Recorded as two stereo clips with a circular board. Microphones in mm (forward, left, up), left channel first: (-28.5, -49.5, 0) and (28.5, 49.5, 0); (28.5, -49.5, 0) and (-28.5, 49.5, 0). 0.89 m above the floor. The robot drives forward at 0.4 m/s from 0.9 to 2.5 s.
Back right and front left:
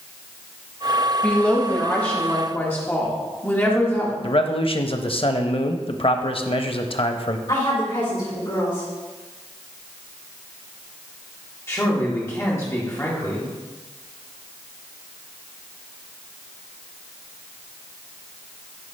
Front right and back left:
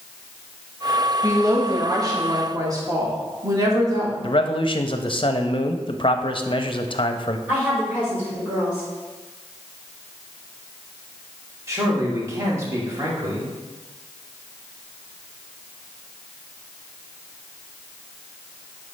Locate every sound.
1.2 s a woman speaking: 165° left, 1.2 m; by 4.1 s 170° left, 1.6 m
4.2 s a man speaking: 95° right, 0.5 m
7.5 s a woman speaking: 160° right, 3 m
11.7 s a man speaking: straight behind, 1.7 m